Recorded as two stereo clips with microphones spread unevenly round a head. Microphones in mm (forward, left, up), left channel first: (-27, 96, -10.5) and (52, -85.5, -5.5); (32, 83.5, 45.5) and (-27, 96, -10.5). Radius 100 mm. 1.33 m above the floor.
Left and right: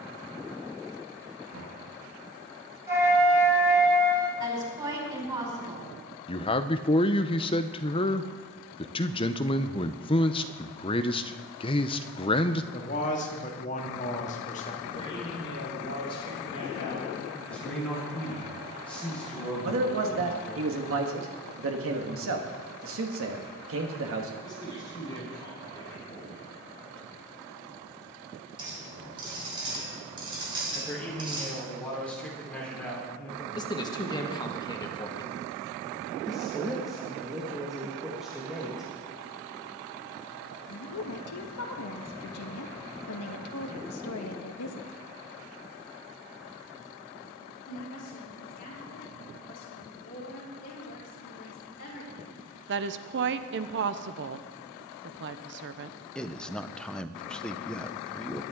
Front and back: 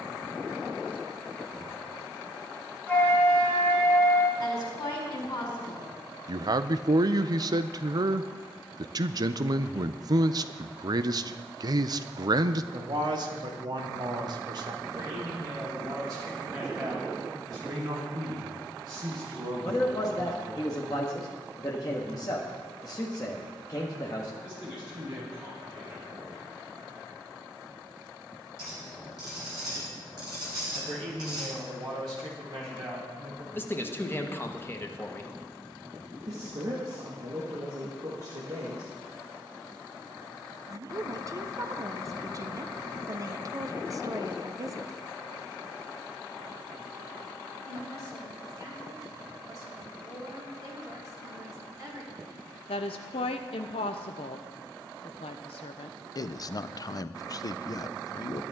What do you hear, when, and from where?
1.5 s knocking: 95° right, 5.5 m
2.9 s a flute: 10° left, 2.5 m
4.4 s a woman speaking: straight ahead, 5.5 m
6.3 s a man speaking: straight behind, 0.6 m
12.7 s a man speaking: 170° left, 1.9 m
14.8 s a man speaking: straight behind, 5 m
17.5 s a man speaking: 160° right, 5.5 m
19.6 s a man speaking: 50° right, 1.5 m
24.4 s a man speaking: 175° right, 7 m
28.6 s a clink: 135° right, 3 m
30.7 s a man speaking: 160° right, 4 m
33.5 s a man speaking: 45° left, 1.8 m
36.3 s a woman speaking: 155° right, 1.9 m
40.7 s a woman speaking: 125° left, 1.3 m
47.7 s a woman speaking: 160° left, 4 m
52.7 s a woman speaking: 40° right, 0.8 m
56.1 s a man speaking: 30° left, 0.7 m